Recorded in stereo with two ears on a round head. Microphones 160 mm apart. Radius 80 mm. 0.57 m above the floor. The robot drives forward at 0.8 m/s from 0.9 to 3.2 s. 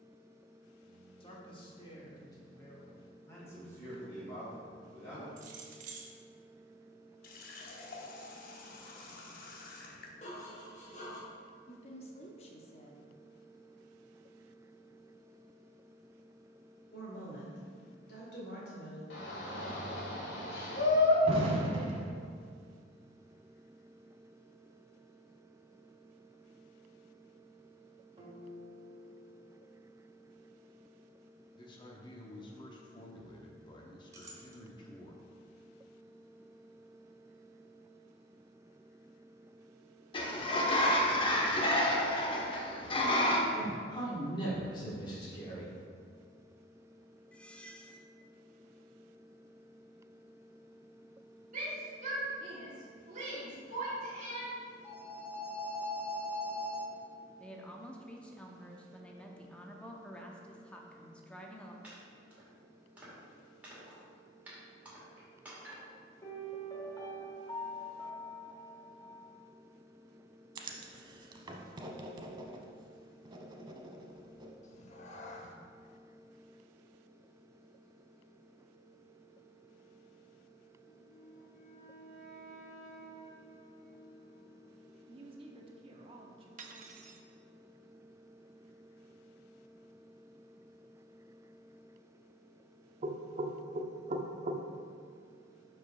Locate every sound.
1.2 s a man speaking: 30° left (ahead or behind), 1.1 m; by 4.4 s 15° left (ahead or behind), 1.9 m
3.4 s a man speaking: 30° left (ahead or behind), 2.5 m
5.4 s keys jangling: 45° right (ahead or behind), 0.9 m
7.2 s a running tap: 50° left (ahead or behind), 0.8 m
10.2 s dishes clattering: 40° left (ahead or behind), 1.1 m
11.7 s a woman speaking: 35° left (ahead or behind), 0.8 m
16.9 s a woman speaking: 60° left (ahead or behind), 2.5 m
19.1 s a shout: 65° left (ahead or behind), 2 m
21.3 s an explosion: 35° right (ahead or behind), 0.9 m
28.2 s a guitar: 25° right (ahead or behind), 1.7 m
31.6 s a man speaking: 25° left (ahead or behind), 0.9 m
34.1 s a clink: 20° right (ahead or behind), 1.3 m
40.1 s a sliding door: 30° left (ahead or behind), 0.7 m
43.5 s a man speaking: 25° left (ahead or behind), 1.6 m
47.3 s a squeak: 5° left (ahead or behind), 0.5 m
51.5 s a shout: 40° right (ahead or behind), 1.6 m
54.8 s a phone ringing: 15° left (ahead or behind), 0.9 m
57.4 s a woman speaking: 5° left (ahead or behind), 0.6 m
61.8 s chopping: 10° right (ahead or behind), 2 m
66.2 s a piano: 20° left (ahead or behind), 1.0 m
70.5 s writing: 25° right (ahead or behind), 0.7 m
74.6 s a cat meowing: 40° left (ahead or behind), 0.7 m
80.8 s a flute: 65° left (ahead or behind), 0.9 m
85.1 s a woman speaking: 30° right (ahead or behind), 0.8 m
86.6 s cutlery clinking: 45° right (ahead or behind), 0.5 m
93.0 s knocking: 40° right (ahead or behind), 0.5 m